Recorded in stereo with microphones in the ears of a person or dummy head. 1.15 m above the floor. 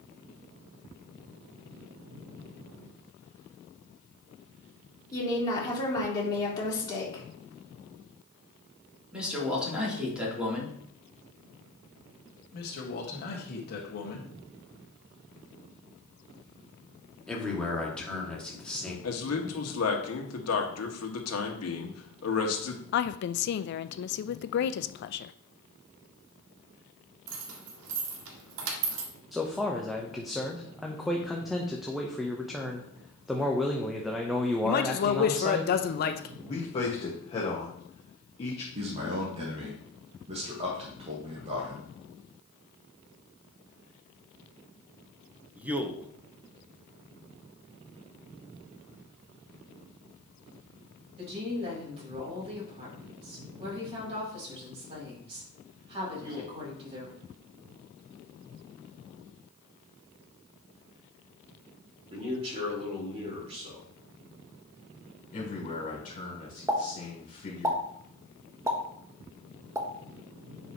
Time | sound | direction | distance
5.1 | a woman speaking | 15° left (ahead or behind) | 3 m
9.1 | a man speaking | 5° right (ahead or behind) | 3.5 m
12.5 | a man speaking | 55° left (ahead or behind) | 1.8 m
17.3 | a man speaking | centre (ahead or behind) | 2 m
19.0 | a man speaking | 75° left (ahead or behind) | 1.7 m
22.9 | a woman speaking | 60° left (ahead or behind) | 0.5 m
27.3 | keys jangling | 75° right (ahead or behind) | 1.5 m
29.3 | a man speaking | centre (ahead or behind) | 0.9 m
34.6 | a man speaking | 50° left (ahead or behind) | 0.8 m
36.4 | a man speaking | 30° left (ahead or behind) | 1.7 m
38.8 | a man speaking | 25° right (ahead or behind) | 1.5 m
45.5 | a man speaking | 5° right (ahead or behind) | 0.9 m
51.2 | a woman speaking | 30° right (ahead or behind) | 4.5 m
56.1 | a man speaking | 20° right (ahead or behind) | 4 m
62.1 | a man speaking | 30° right (ahead or behind) | 4.5 m
65.3 | a man speaking | 45° left (ahead or behind) | 3 m
66.7 | a pop | 15° right (ahead or behind) | 1.1 m